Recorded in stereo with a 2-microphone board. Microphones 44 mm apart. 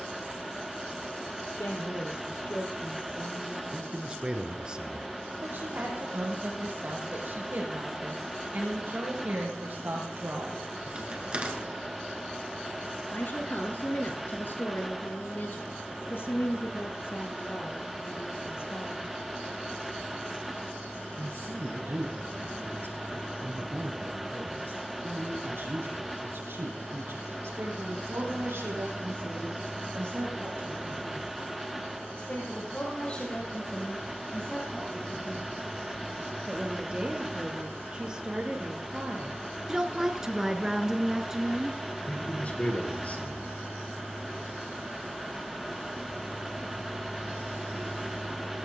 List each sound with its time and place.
1.6 s a woman speaking: 50° left (ahead or behind), 3 m; by 3.6 s 60° left (ahead or behind), 3 m
3.7 s a man speaking: 20° right (ahead or behind), 1.3 m
5.4 s a woman speaking: 50° right (ahead or behind), 5 m
10.9 s a crack: 25° right (ahead or behind), 1.6 m
13.1 s a woman speaking: 50° left (ahead or behind), 2 m
16.1 s a woman speaking: 55° left (ahead or behind), 2.5 m
21.2 s a woman speaking: 60° right (ahead or behind), 3.5 m
27.4 s a woman speaking: 70° right (ahead or behind), 4.5 m
32.2 s a woman speaking: 25° left (ahead or behind), 3.5 m
36.5 s a woman speaking: 20° right (ahead or behind), 2 m
39.7 s a woman speaking: 10° right (ahead or behind), 1.1 m
42.1 s a man speaking: 35° left (ahead or behind), 3 m